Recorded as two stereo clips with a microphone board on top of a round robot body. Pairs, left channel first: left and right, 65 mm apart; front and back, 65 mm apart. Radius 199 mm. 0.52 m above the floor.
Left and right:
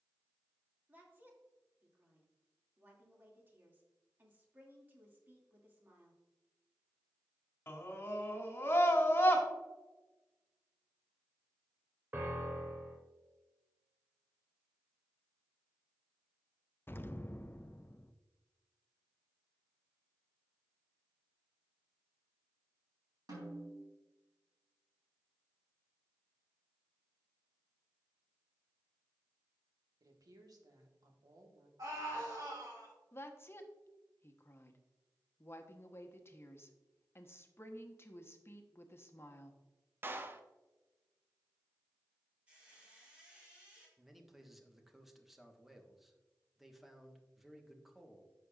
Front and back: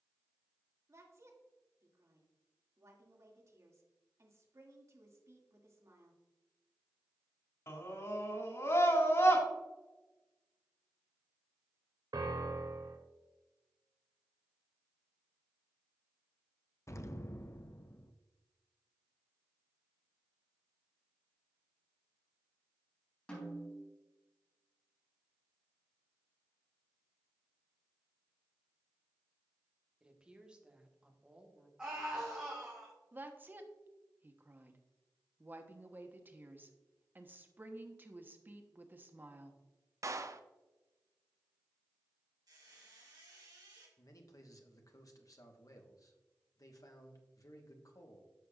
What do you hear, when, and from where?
0.9 s a woman speaking: 145° right, 2.5 m
7.7 s a scream: 35° left, 3 m
12.1 s a piano: 155° right, 0.8 m
16.9 s an explosion: 35° left, 0.6 m
23.3 s a snare drum: 75° right, 3.5 m
30.0 s a woman speaking: 105° right, 1.7 m
31.8 s a scream: 105° right, 3 m
33.1 s a woman speaking: 130° left, 1.2 m
40.0 s a clap: 145° right, 0.7 m
42.5 s a squeak: 160° right, 2.5 m
44.0 s a man speaking: 5° right, 1.5 m